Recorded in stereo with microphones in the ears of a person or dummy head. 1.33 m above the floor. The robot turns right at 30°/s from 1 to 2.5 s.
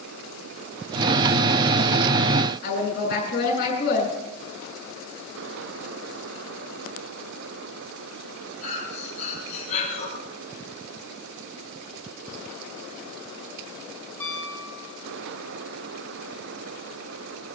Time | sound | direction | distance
2.6 | a woman speaking | 60° left (ahead or behind) | 6.5 m
8.6 | breathing | 40° left (ahead or behind) | 7.5 m
14.2 | a piano | 10° left (ahead or behind) | 6 m